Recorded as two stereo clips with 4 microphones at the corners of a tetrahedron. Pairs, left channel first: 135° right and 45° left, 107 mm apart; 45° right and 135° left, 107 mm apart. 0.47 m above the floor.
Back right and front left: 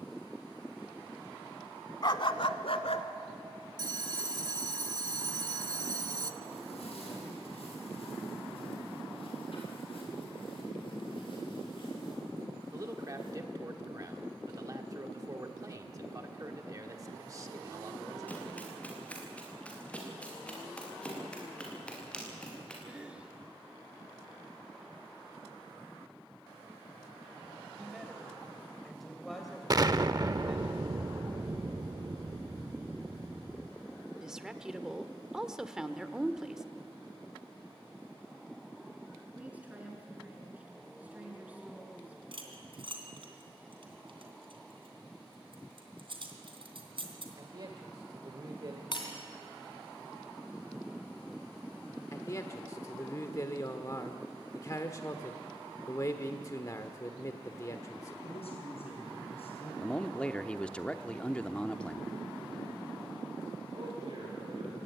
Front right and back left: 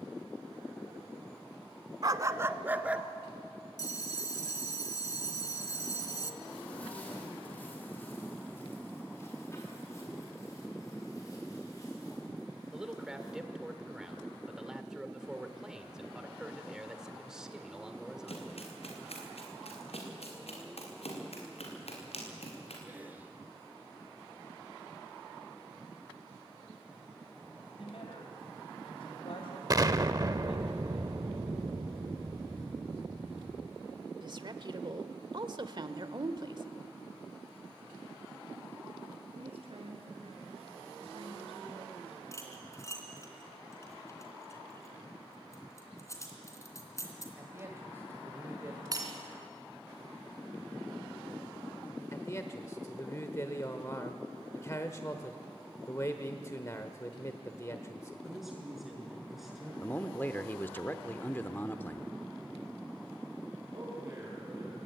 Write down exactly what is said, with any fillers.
The little craft dipped toward the ground, but the lad threw up the forward planes and caught a current of air that sent him skidding along the horizon. Disreputable also found their own place. At the entrance to the Rue de Lyon, the carriage halted, the way being too narrow to admit of the entrance. A moment later, he was directly under the monoplane.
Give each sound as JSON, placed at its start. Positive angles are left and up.
{"t": 2.0, "sound": "a dog barking", "azimuth_deg": -175, "distance_m": 0.8}
{"t": 3.8, "sound": "a bell", "azimuth_deg": 5, "distance_m": 1.3}
{"t": 6.4, "sound": "footsteps", "azimuth_deg": -125, "distance_m": 10.0}
{"t": 12.7, "sound": "a man speaking", "azimuth_deg": 55, "distance_m": 1.5}
{"t": 18.3, "sound": "running footsteps", "azimuth_deg": -60, "distance_m": 4.5}
{"t": 22.9, "sound": "a cough", "azimuth_deg": 105, "distance_m": 1.4}
{"t": 27.8, "sound": "a woman speaking", "azimuth_deg": -45, "distance_m": 2.5}
{"t": 29.7, "sound": "an explosion", "azimuth_deg": 90, "distance_m": 0.7}
{"t": 34.2, "sound": "a woman speaking", "azimuth_deg": 125, "distance_m": 1.2}
{"t": 39.3, "sound": "a woman speaking", "azimuth_deg": 120, "distance_m": 5.0}
{"t": 42.3, "sound": "cutlery clinking", "azimuth_deg": 15, "distance_m": 3.0}
{"t": 47.4, "sound": "a man speaking", "azimuth_deg": 75, "distance_m": 1.6}
{"t": 48.9, "sound": "breaking glass", "azimuth_deg": -175, "distance_m": 3.0}
{"t": 52.1, "sound": "a man speaking", "azimuth_deg": -90, "distance_m": 1.1}
{"t": 58.2, "sound": "a woman speaking", "azimuth_deg": -135, "distance_m": 7.0}
{"t": 59.8, "sound": "a man speaking", "azimuth_deg": -75, "distance_m": 0.7}
{"t": 63.7, "sound": "a man speaking", "azimuth_deg": 75, "distance_m": 7.0}